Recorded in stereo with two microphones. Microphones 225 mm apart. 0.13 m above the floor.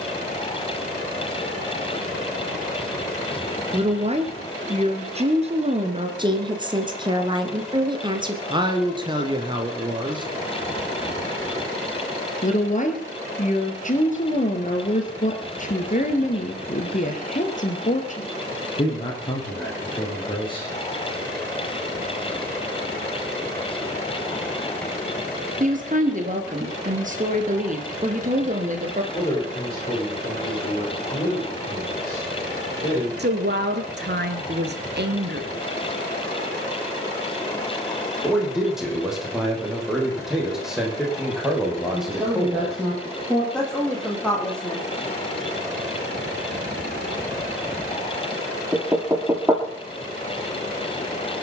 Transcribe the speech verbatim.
Little wife, your dreams alone. Jane had sent Caroline an early answer. I will tell you how it was. Little wife, your dreams alone are worth what to very many would be a handsome fortune. We did not come to that, Cousin Grace. He was kindly welcomed and his story believed, for he told only the first. Other things told you it's a wild time was anger. What he did do was to buy up enough early potatoes to send fifteen carload lots to the coal. That's not. Well, that's only from thoughtlessness.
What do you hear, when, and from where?
3.7 s a woman speaking: 30° right (ahead or behind), 2.5 m
6.2 s a woman speaking: 20° right (ahead or behind), 2 m
8.5 s a man speaking: 20° right (ahead or behind), 2.5 m
12.4 s a woman speaking: 35° left (ahead or behind), 2.5 m
18.8 s a man speaking: 20° left (ahead or behind), 5 m
25.6 s a woman speaking: 35° right (ahead or behind), 2.5 m
29.1 s a man speaking: 25° left (ahead or behind), 9.5 m
33.2 s a woman speaking: 50° right (ahead or behind), 1.9 m
38.2 s a man speaking: centre (ahead or behind), 5.5 m
41.9 s a woman speaking: centre (ahead or behind), 6 m
43.5 s a woman speaking: 5° left (ahead or behind), 5.5 m
48.7 s knocking: 10° right (ahead or behind), 3 m